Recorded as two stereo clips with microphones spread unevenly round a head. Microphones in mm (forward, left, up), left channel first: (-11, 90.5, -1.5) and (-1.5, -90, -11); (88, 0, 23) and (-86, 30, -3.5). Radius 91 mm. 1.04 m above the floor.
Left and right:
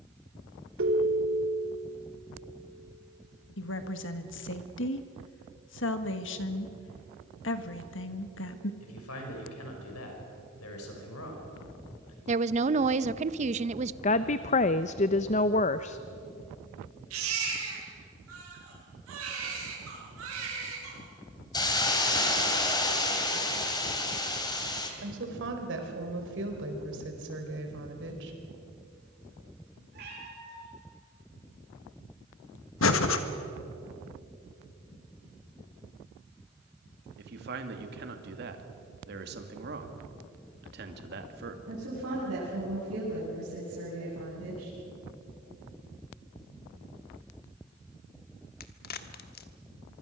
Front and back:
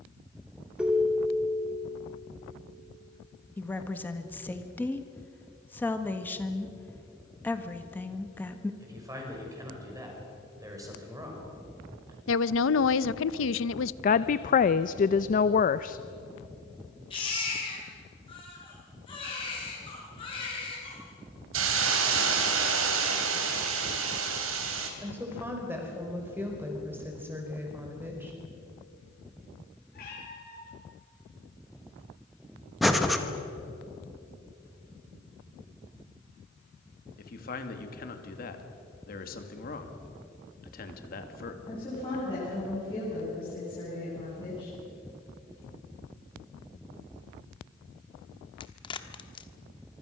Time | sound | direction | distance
0.8 | a ringtone | 105° right | 2 m
3.6 | a woman speaking | 75° left | 1.9 m
8.8 | a man speaking | 100° left | 6 m
12.3 | a woman speaking | 35° right | 0.7 m
14.0 | a woman speaking | 40° left | 0.6 m
17.1 | a baby crying | 75° right | 8.5 m
21.5 | a hiss | 160° left | 3 m
25.0 | a woman speaking | 110° right | 4.5 m
29.9 | a cat meowing | 50° right | 10 m
32.8 | breathing | 85° left | 1.7 m
37.2 | a man speaking | 55° right | 2 m
41.7 | a woman speaking | 75° right | 9.5 m
48.6 | a crack | 55° left | 1.4 m